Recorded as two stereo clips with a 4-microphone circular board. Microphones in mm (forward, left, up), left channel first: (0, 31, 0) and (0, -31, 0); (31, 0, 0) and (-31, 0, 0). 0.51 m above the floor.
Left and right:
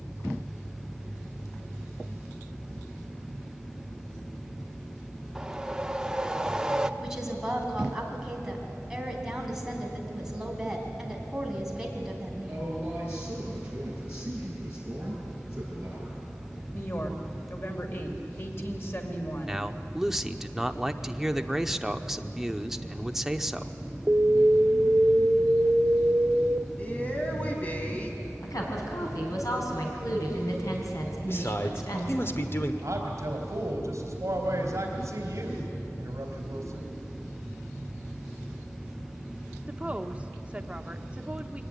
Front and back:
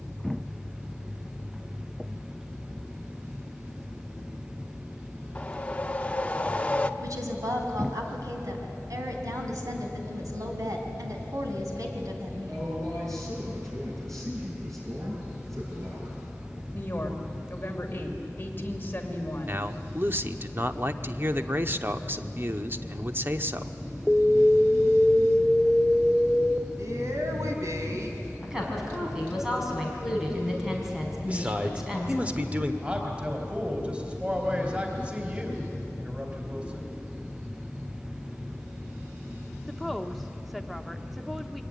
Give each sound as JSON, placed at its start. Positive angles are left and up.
{"t": 5.3, "sound": "a whoosh", "azimuth_deg": -30, "distance_m": 0.7}
{"t": 7.0, "sound": "a woman speaking", "azimuth_deg": -170, "distance_m": 3.5}
{"t": 12.5, "sound": "a man speaking", "azimuth_deg": -160, "distance_m": 8.5}
{"t": 16.7, "sound": "a woman speaking", "azimuth_deg": 50, "distance_m": 2.5}
{"t": 19.5, "sound": "a man speaking", "azimuth_deg": -170, "distance_m": 0.8}
{"t": 24.1, "sound": "an alarm", "azimuth_deg": -75, "distance_m": 0.6}
{"t": 26.8, "sound": "a woman speaking", "azimuth_deg": 155, "distance_m": 3.0}
{"t": 28.4, "sound": "a woman speaking", "azimuth_deg": 100, "distance_m": 5.0}
{"t": 31.3, "sound": "a man speaking", "azimuth_deg": 120, "distance_m": 1.4}
{"t": 32.8, "sound": "a man speaking", "azimuth_deg": -110, "distance_m": 2.5}
{"t": 39.7, "sound": "a woman speaking", "azimuth_deg": -90, "distance_m": 0.9}